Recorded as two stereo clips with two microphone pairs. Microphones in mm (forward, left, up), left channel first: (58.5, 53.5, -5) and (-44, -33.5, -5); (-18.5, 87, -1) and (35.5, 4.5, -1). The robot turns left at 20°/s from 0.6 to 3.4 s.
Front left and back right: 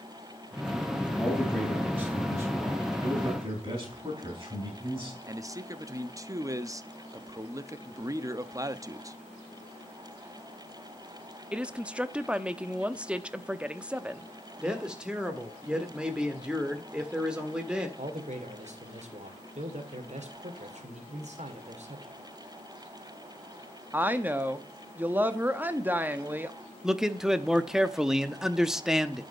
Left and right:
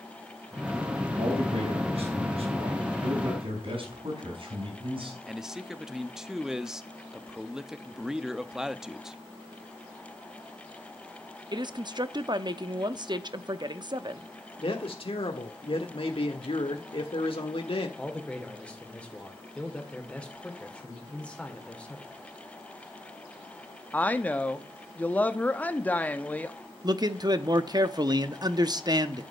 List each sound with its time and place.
1.2 s a man speaking: 30° right, 4 m; by 5.2 s 75° right, 4 m
5.3 s a man speaking: 145° right, 0.7 m
11.5 s a woman speaking: 60° right, 0.7 m
14.6 s a man speaking: 135° left, 1.3 m
18.0 s a man speaking: 160° right, 2.5 m
23.9 s a woman speaking: 165° left, 0.9 m
26.8 s a man speaking: 55° right, 0.8 m